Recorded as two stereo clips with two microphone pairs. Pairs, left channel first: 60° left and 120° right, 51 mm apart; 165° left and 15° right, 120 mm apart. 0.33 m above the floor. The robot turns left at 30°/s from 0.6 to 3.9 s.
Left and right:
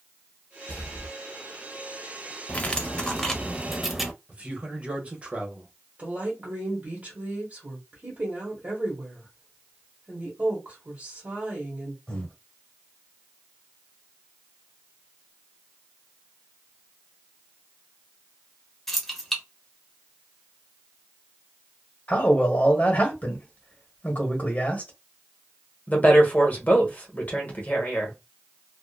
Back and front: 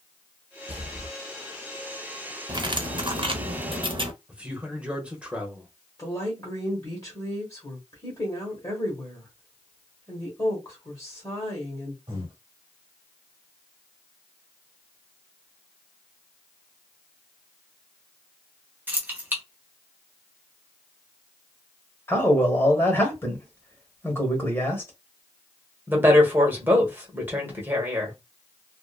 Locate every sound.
0.7 s footsteps: 10° left, 0.7 m; by 1.1 s straight ahead, 0.7 m
2.5 s cutlery clinking: 15° left, 0.5 m; by 4.1 s 30° right, 0.5 m
4.3 s a man speaking: 80° right, 0.9 m
6.0 s a woman speaking: 150° right, 1.2 m
12.1 s breathing: 5° left, 1.4 m
18.9 s keys jangling: 5° right, 0.9 m
22.1 s a man speaking: 100° left, 1.2 m
25.9 s a woman speaking: 40° left, 1.2 m